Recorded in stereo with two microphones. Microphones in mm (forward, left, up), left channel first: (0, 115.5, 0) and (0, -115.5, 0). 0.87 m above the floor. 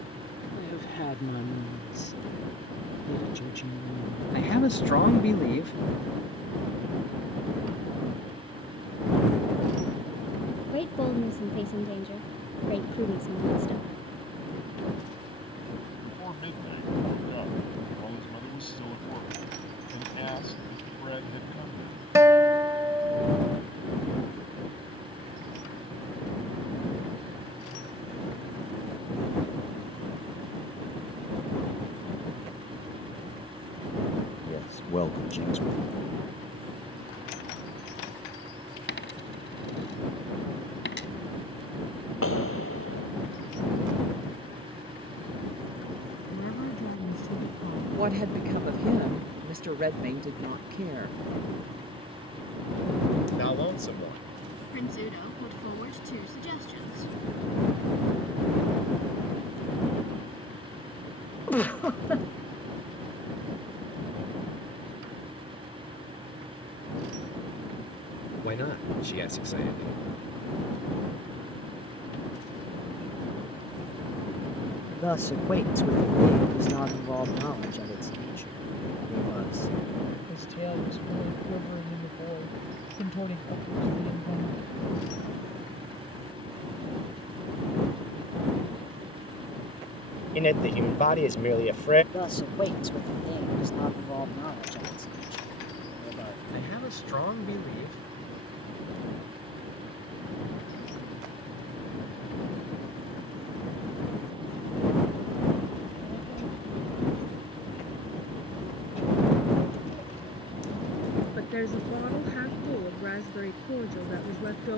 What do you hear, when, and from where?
0.6 s a woman speaking: 50° left (ahead or behind)
4.3 s a man speaking: 50° left (ahead or behind)
10.7 s a woman speaking: 25° left (ahead or behind)
16.0 s a man speaking: 25° left (ahead or behind)
22.1 s a guitar: 15° right (ahead or behind)
34.4 s a man speaking: 30° left (ahead or behind)
38.9 s a dropped coin: 55° left (ahead or behind)
42.2 s a clap: 70° left (ahead or behind)
46.3 s a woman speaking: 70° left (ahead or behind)
48.0 s a woman speaking: 40° right (ahead or behind)
53.4 s a man speaking: 65° left (ahead or behind)
54.7 s a woman speaking: 65° left (ahead or behind)
61.5 s a giggle: 5° left (ahead or behind)
68.4 s a man speaking: 50° left (ahead or behind)
75.0 s a man speaking: 10° left (ahead or behind)
80.3 s a woman speaking: 30° left (ahead or behind)
90.3 s a man speaking: 35° left (ahead or behind)
92.1 s a man speaking: 20° left (ahead or behind)
96.5 s a man speaking: 80° left
105.7 s a child speaking: 30° left (ahead or behind)
111.4 s a woman speaking: 50° left (ahead or behind)